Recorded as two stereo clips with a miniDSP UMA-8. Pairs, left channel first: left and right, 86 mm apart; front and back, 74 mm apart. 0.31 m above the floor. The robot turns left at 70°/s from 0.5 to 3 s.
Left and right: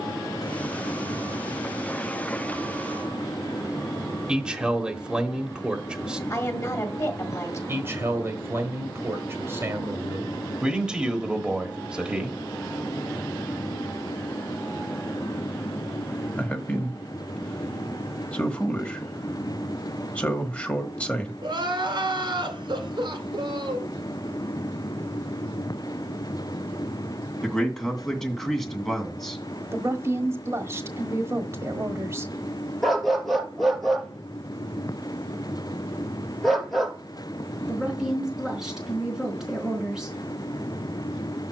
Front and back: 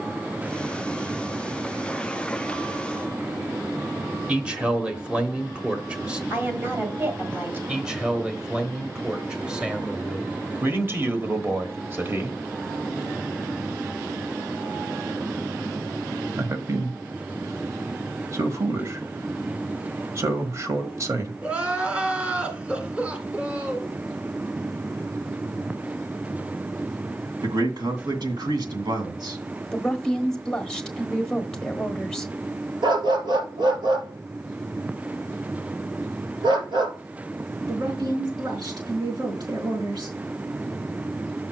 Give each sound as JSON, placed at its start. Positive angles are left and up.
{"t": 4.3, "sound": "a man speaking", "azimuth_deg": -145, "distance_m": 1.1}
{"t": 6.3, "sound": "a woman speaking", "azimuth_deg": 125, "distance_m": 2.0}
{"t": 7.7, "sound": "a man speaking", "azimuth_deg": -115, "distance_m": 1.7}
{"t": 10.6, "sound": "a man speaking", "azimuth_deg": -160, "distance_m": 1.4}
{"t": 16.4, "sound": "a man speaking", "azimuth_deg": 160, "distance_m": 1.3}
{"t": 21.4, "sound": "crying", "azimuth_deg": -110, "distance_m": 1.8}
{"t": 27.4, "sound": "a man speaking", "azimuth_deg": 175, "distance_m": 2.0}
{"t": 29.7, "sound": "a woman speaking", "azimuth_deg": -80, "distance_m": 1.2}
{"t": 32.8, "sound": "a dog barking", "azimuth_deg": 175, "distance_m": 2.5}
{"t": 37.7, "sound": "a woman speaking", "azimuth_deg": -175, "distance_m": 4.5}